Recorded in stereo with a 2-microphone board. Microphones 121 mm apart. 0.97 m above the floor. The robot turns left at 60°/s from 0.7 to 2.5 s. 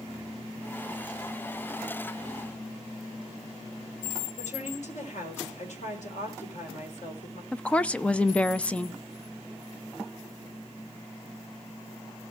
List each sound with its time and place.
4.4 s a woman speaking: 75° left (ahead or behind), 4.5 m
7.5 s a woman speaking: 10° left (ahead or behind), 0.6 m